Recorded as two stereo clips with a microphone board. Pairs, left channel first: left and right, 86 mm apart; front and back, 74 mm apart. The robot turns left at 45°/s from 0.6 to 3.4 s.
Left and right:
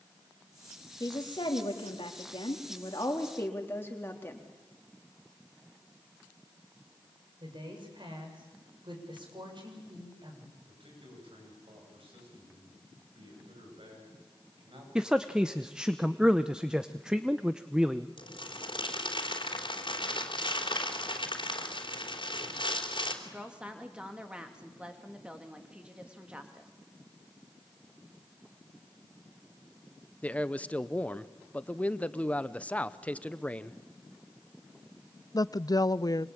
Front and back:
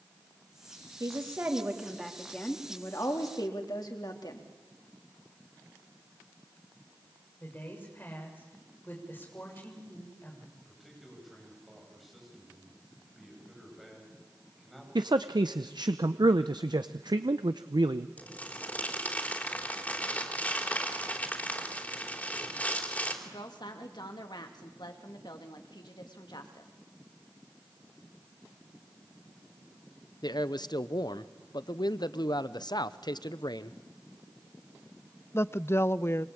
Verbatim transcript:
Jesus said he would come back again and would always be with those who loved him. The days passed with the scorching heat of a particular train of thought or system, be it good or bad. If such cases should come early to suggest the treatment, which really the girls silently donned their wraps and fled from the building like fugitives from justice. The air was still warm, but the wind that blew out of the south tasted of rain. Let the Delaware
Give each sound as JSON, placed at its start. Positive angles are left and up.
{"t": 1.0, "sound": "a woman speaking", "azimuth_deg": 135, "distance_m": 3.5}
{"t": 7.4, "sound": "a woman speaking", "azimuth_deg": -65, "distance_m": 7.0}
{"t": 10.6, "sound": "a man speaking", "azimuth_deg": -90, "distance_m": 9.5}
{"t": 14.9, "sound": "a man speaking", "azimuth_deg": -170, "distance_m": 0.7}
{"t": 18.2, "sound": "crumpling", "azimuth_deg": 70, "distance_m": 3.5}
{"t": 23.2, "sound": "a woman speaking", "azimuth_deg": -10, "distance_m": 3.0}
{"t": 30.2, "sound": "a man speaking", "azimuth_deg": 15, "distance_m": 0.7}
{"t": 35.3, "sound": "a woman speaking", "azimuth_deg": 50, "distance_m": 0.5}